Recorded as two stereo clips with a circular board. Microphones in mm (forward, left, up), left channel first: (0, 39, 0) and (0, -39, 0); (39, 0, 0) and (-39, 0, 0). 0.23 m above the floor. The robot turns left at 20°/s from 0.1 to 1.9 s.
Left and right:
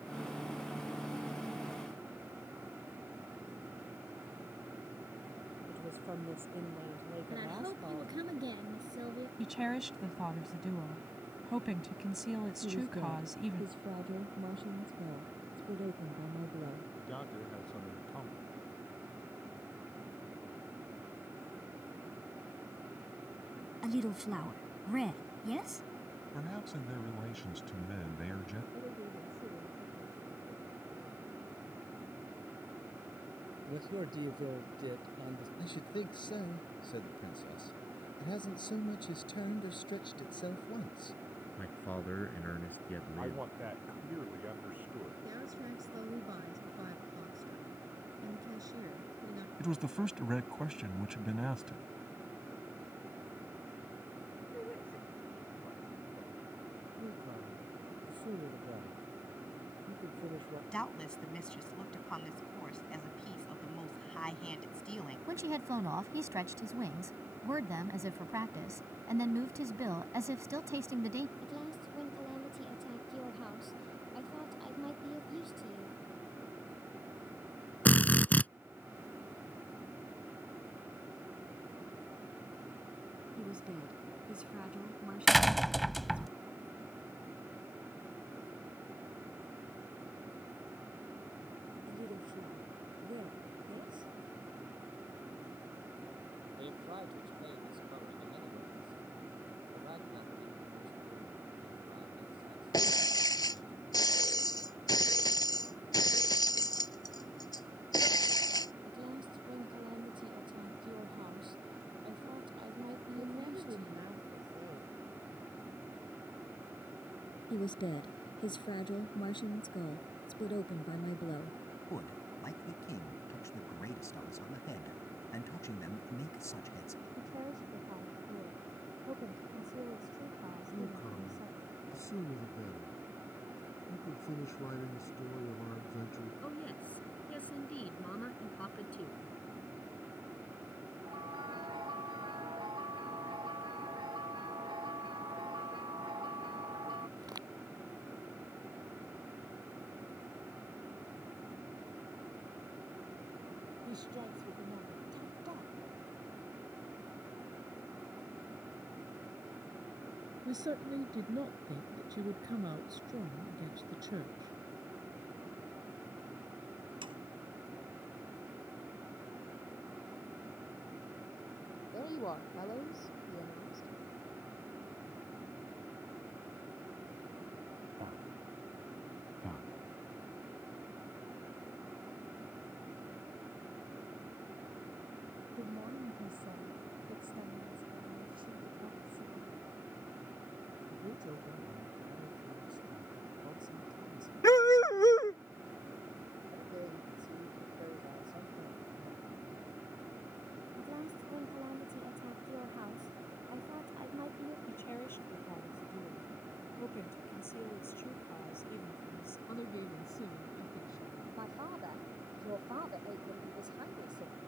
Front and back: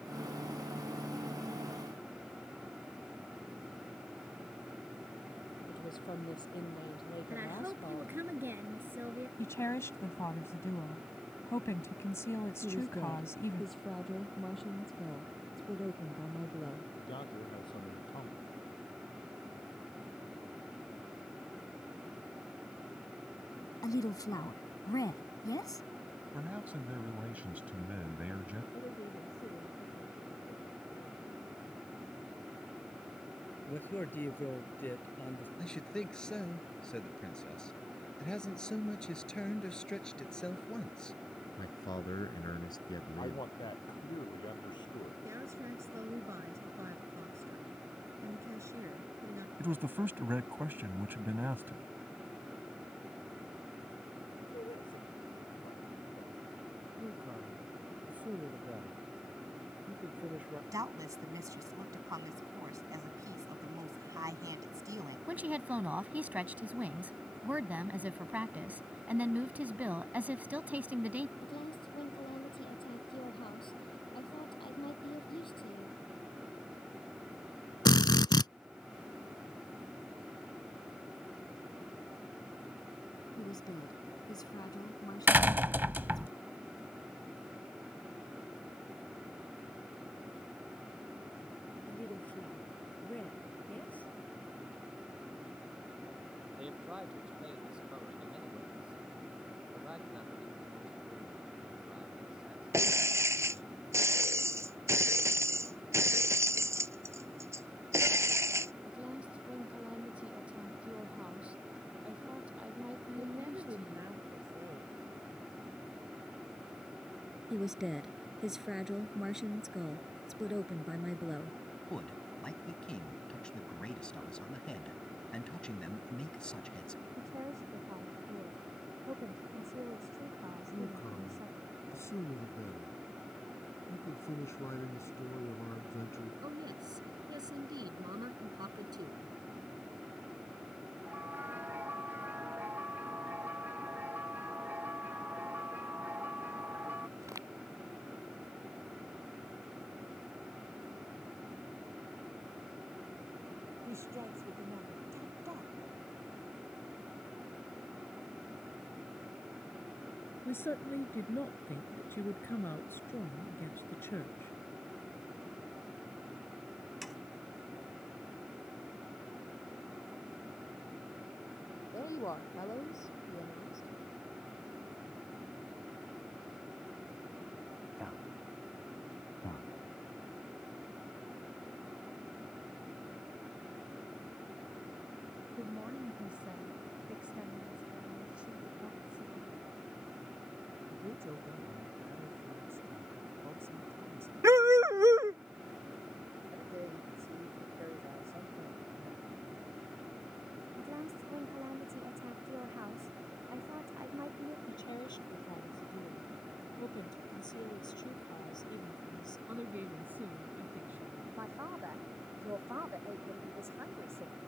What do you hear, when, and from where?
5.7 s a woman speaking: 30° right
7.3 s a woman speaking: 120° right
9.4 s a woman speaking: 10° right
12.6 s a woman speaking: 85° right
17.0 s a man speaking: 10° left
23.8 s a woman speaking: 5° right
26.3 s a man speaking: straight behind
28.7 s a woman speaking: 40° right
33.7 s a man speaking: 65° right
35.6 s a man speaking: 80° left
41.6 s a man speaking: 25° left
43.2 s a man speaking: 20° right
45.2 s a woman speaking: 130° right
49.6 s a man speaking: 160° right
54.5 s a man speaking: 15° left
57.0 s a man speaking: 110° right
60.7 s a woman speaking: 165° left
65.3 s a woman speaking: 120° right
71.4 s a woman speaking: straight ahead
77.8 s a drill: 20° left
83.4 s a woman speaking: 15° right
85.3 s a door slam: 175° left
91.9 s a woman speaking: 70° right
96.6 s a man speaking: 100° right
102.7 s breaking glass: 125° left
108.8 s a woman speaking: 105° right
113.2 s a woman speaking: 125° right
117.5 s a woman speaking: 95° left
121.9 s a man speaking: 70° left
127.2 s a woman speaking: 130° right
130.7 s a man speaking: 45° left
136.4 s a woman speaking: 160° left
141.1 s a bell: 115° right
147.2 s footsteps: 130° right
153.8 s a woman speaking: 125° right
160.4 s a woman speaking: 60° right
167.0 s sawing: 90° right
171.9 s a woman speaking: 50° left
178.0 s a man speaking: 95° right
179.4 s a man speaking: 10° left
185.5 s a woman speaking: 105° right
190.9 s a man speaking: 120° right
194.4 s a dog barking: 130° left
196.5 s a man speaking: 120° right
200.8 s a woman speaking: 125° right
204.7 s a woman speaking: 30° left
209.5 s a woman speaking: 120° left
211.3 s a man speaking: 120° right